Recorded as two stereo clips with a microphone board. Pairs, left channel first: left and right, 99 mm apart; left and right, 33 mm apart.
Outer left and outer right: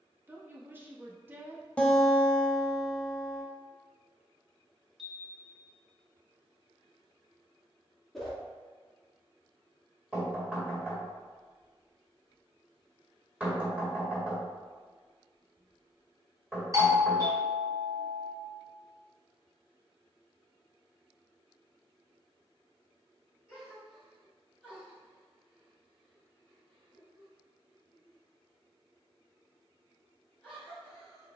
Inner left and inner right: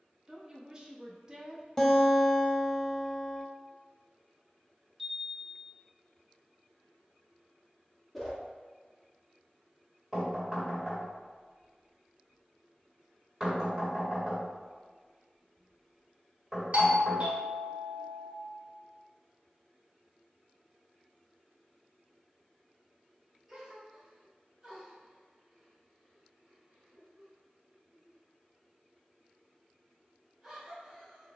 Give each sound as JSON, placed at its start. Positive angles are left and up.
{"t": 0.3, "sound": "a woman speaking", "side_deg": -20, "distance_m": 0.6}
{"t": 1.8, "sound": "a guitar", "side_deg": 15, "distance_m": 0.8}
{"t": 5.0, "sound": "a chime", "side_deg": -5, "distance_m": 0.8}
{"t": 8.1, "sound": "a whoosh", "side_deg": 0, "distance_m": 1.0}
{"t": 10.1, "sound": "knocking", "side_deg": -10, "distance_m": 1.7}
{"t": 16.7, "sound": "a doorbell", "side_deg": -35, "distance_m": 1.0}
{"t": 23.5, "sound": "a gasp", "side_deg": -10, "distance_m": 1.8}